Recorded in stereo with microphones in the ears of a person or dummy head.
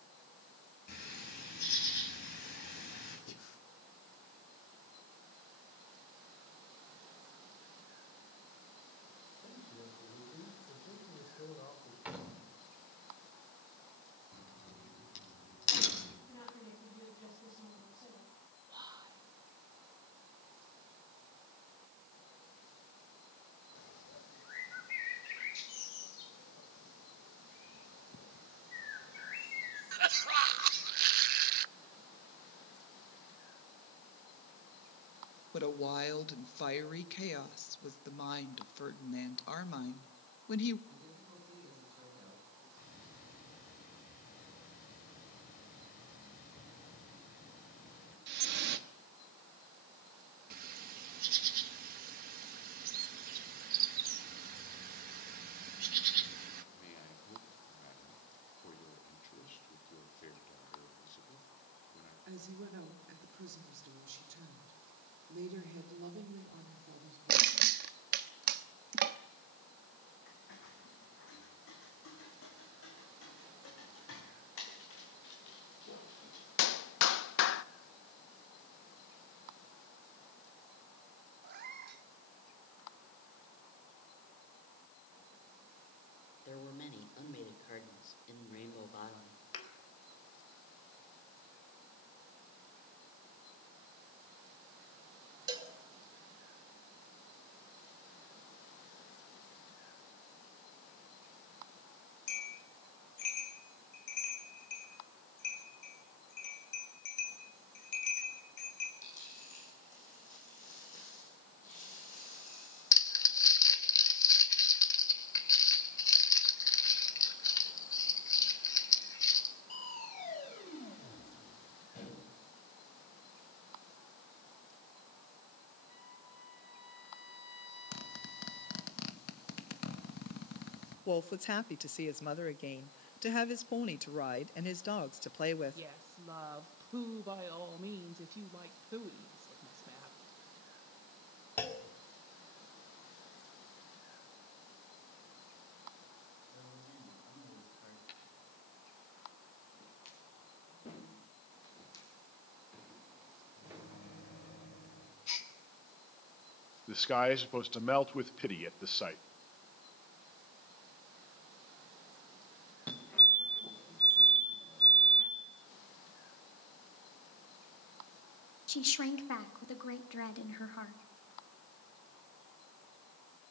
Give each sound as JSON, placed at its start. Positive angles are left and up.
{"t": 0.9, "sound": "a bird", "side_deg": 60, "distance_m": 8.0}
{"t": 3.3, "sound": "breathing", "side_deg": 80, "distance_m": 2.0}
{"t": 9.4, "sound": "a man speaking", "side_deg": 35, "distance_m": 7.0}
{"t": 12.1, "sound": "a door slam", "side_deg": -10, "distance_m": 3.5}
{"t": 14.3, "sound": "a crack", "side_deg": 70, "distance_m": 9.0}
{"t": 16.3, "sound": "a woman speaking", "side_deg": 20, "distance_m": 9.0}
{"t": 18.7, "sound": "whispering", "side_deg": -20, "distance_m": 0.7}
{"t": 23.8, "sound": "a bird", "side_deg": 70, "distance_m": 1.1}
{"t": 29.9, "sound": "a cough", "side_deg": -50, "distance_m": 0.5}
{"t": 35.5, "sound": "a woman speaking", "side_deg": 60, "distance_m": 1.4}
{"t": 40.9, "sound": "a man speaking", "side_deg": -25, "distance_m": 9.5}
{"t": 42.8, "sound": "a hiss", "side_deg": 45, "distance_m": 7.5}
{"t": 48.3, "sound": "dripping", "side_deg": -60, "distance_m": 1.7}
{"t": 50.5, "sound": "a bird", "side_deg": -50, "distance_m": 1.7}
{"t": 56.7, "sound": "a man speaking", "side_deg": 40, "distance_m": 3.5}
{"t": 62.3, "sound": "a woman speaking", "side_deg": -65, "distance_m": 3.0}
{"t": 67.3, "sound": "crushing", "side_deg": -50, "distance_m": 1.0}
{"t": 70.3, "sound": "footsteps", "side_deg": 60, "distance_m": 4.5}
{"t": 76.6, "sound": "a clap", "side_deg": 65, "distance_m": 0.8}
{"t": 81.4, "sound": "a cat meowing", "side_deg": -55, "distance_m": 1.6}
{"t": 86.5, "sound": "a man speaking", "side_deg": 45, "distance_m": 3.5}
{"t": 89.5, "sound": "a thud", "side_deg": 30, "distance_m": 3.0}
{"t": 95.5, "sound": "a cowbell", "side_deg": -25, "distance_m": 4.5}
{"t": 102.3, "sound": "a bell", "side_deg": 60, "distance_m": 4.0}
{"t": 109.0, "sound": "a dropped coin", "side_deg": 40, "distance_m": 8.0}
{"t": 112.9, "sound": "crumpling", "side_deg": 20, "distance_m": 2.5}
{"t": 119.7, "sound": "crushing", "side_deg": 40, "distance_m": 3.5}
{"t": 125.9, "sound": "a trumpet", "side_deg": 35, "distance_m": 8.0}
{"t": 127.9, "sound": "a zipper", "side_deg": 55, "distance_m": 1.8}
{"t": 131.1, "sound": "a woman speaking", "side_deg": 40, "distance_m": 0.6}
{"t": 135.8, "sound": "a woman speaking", "side_deg": -20, "distance_m": 1.1}
{"t": 141.6, "sound": "a clunk", "side_deg": 10, "distance_m": 2.0}
{"t": 146.5, "sound": "a man speaking", "side_deg": 70, "distance_m": 6.5}
{"t": 148.1, "sound": "footsteps", "side_deg": 55, "distance_m": 8.0}
{"t": 153.6, "sound": "a microwave", "side_deg": 55, "distance_m": 3.5}
{"t": 155.3, "sound": "a gasp", "side_deg": 35, "distance_m": 3.0}
{"t": 156.9, "sound": "a man speaking", "side_deg": 5, "distance_m": 0.7}
{"t": 162.9, "sound": "a fire alarm", "side_deg": 5, "distance_m": 2.5}
{"t": 168.7, "sound": "a woman speaking", "side_deg": 75, "distance_m": 2.5}